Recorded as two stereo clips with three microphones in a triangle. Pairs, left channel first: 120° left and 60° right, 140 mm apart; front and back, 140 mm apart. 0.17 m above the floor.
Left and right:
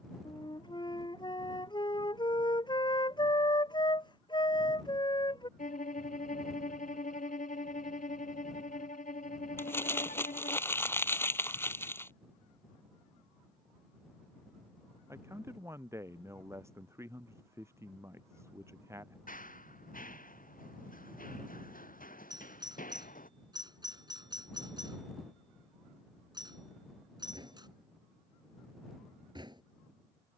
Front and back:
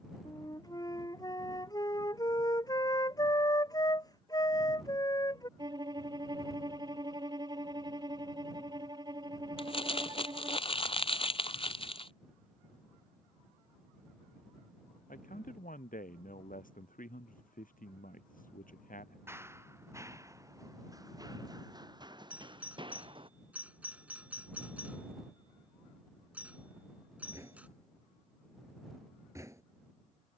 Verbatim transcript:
I counted one day no less than three hundred fifteen mice which a cat had.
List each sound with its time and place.
0.2 s a flute: 65° left
5.6 s a violin: 125° left
9.6 s crumpling: 45° left
15.1 s a man speaking: 10° left
19.3 s running footsteps: 110° left; by 23.3 s 130° left
22.3 s a doorbell: 105° right
27.3 s knocking: 115° right